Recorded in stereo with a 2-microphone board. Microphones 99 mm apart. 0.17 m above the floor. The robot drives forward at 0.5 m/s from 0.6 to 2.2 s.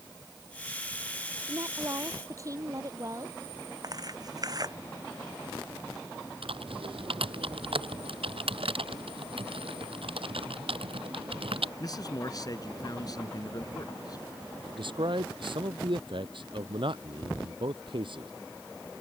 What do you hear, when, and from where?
1.5 s a woman speaking: 35° right (ahead or behind)
3.8 s tearing paper: 45° right (ahead or behind)
6.4 s typing on a keyboard: 80° right
11.8 s a man speaking: 45° left (ahead or behind)
14.8 s a man speaking: 65° right (ahead or behind)